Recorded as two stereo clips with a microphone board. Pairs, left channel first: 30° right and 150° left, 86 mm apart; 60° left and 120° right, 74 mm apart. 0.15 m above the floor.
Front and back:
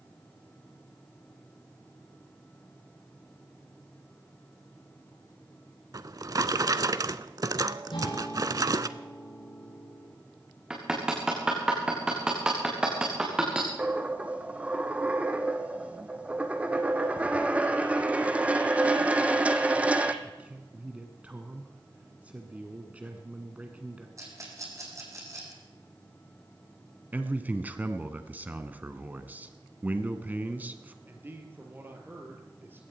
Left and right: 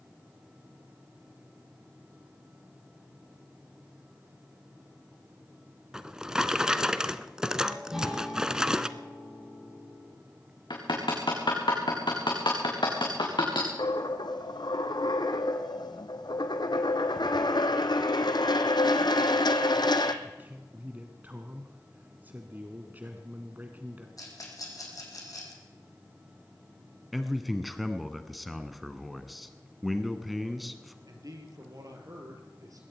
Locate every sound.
5.9 s a drawer: 165° left, 0.6 m
7.9 s a guitar: 40° right, 6 m
10.7 s hammering: 70° left, 4 m
13.8 s a dropped coin: 75° left, 1.1 m
20.2 s a man speaking: 155° right, 1.1 m
24.2 s a rattle: 95° left, 4 m
27.1 s a man speaking: 155° left, 1.0 m
31.1 s a man speaking: 145° right, 3 m